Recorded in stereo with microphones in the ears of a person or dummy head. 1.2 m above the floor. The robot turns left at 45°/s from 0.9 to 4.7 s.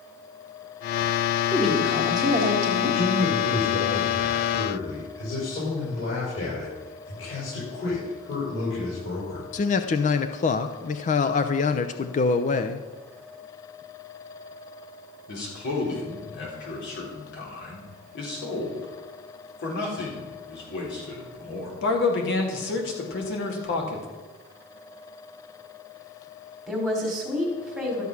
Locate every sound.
1.5 s a woman speaking: 5° left, 1.6 m; by 3.0 s 60° right, 1.6 m
2.8 s a man speaking: 155° left, 6 m; by 9.4 s 70° left, 6 m
9.5 s a man speaking: 40° left (ahead or behind), 0.7 m
15.3 s a man speaking: 65° left (ahead or behind), 4 m
21.8 s a man speaking: 70° left (ahead or behind), 2.5 m
26.7 s a woman speaking: centre (ahead or behind), 3 m